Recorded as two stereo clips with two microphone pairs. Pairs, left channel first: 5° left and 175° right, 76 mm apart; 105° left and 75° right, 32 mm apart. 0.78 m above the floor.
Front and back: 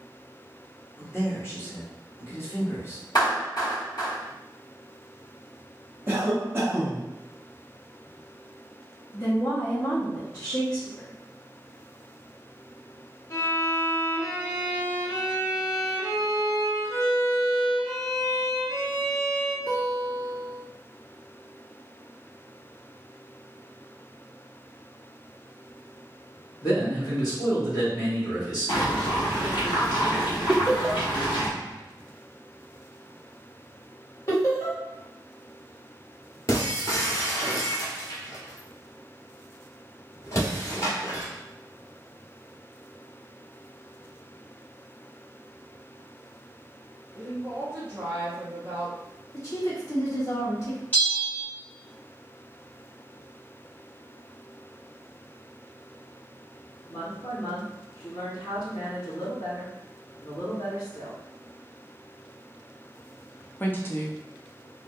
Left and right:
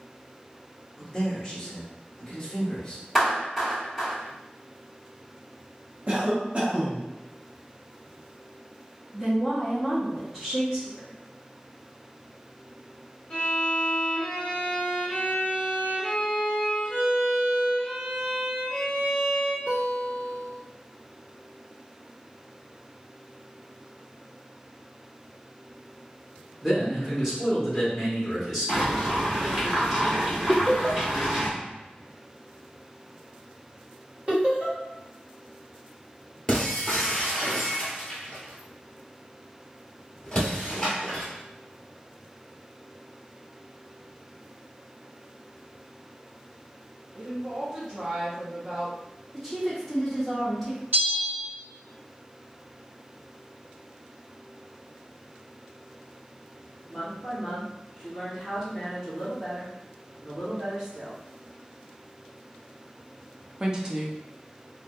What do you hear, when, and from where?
1.0 s a man speaking: 40° left, 1.3 m
3.1 s a clap: 20° left, 1.6 m
6.1 s a cough: 120° right, 0.7 m
9.1 s a woman speaking: 10° left, 0.9 m
13.3 s a violin: 50° left, 1.0 m
19.7 s a guitar: 60° right, 1.5 m
26.6 s a man speaking: 15° left, 1.7 m
28.7 s boiling: 5° left, 1.1 m
30.5 s laughter: 90° left, 0.5 m
34.3 s laughter: 30° right, 1.8 m
36.5 s breaking glass: 40° left, 1.3 m
47.1 s a woman speaking: 105° right, 1.1 m
49.3 s a woman speaking: 20° left, 1.3 m
50.9 s a bell: 65° right, 1.6 m
56.9 s a woman speaking: 5° right, 1.4 m
63.6 s a woman speaking: 30° right, 0.5 m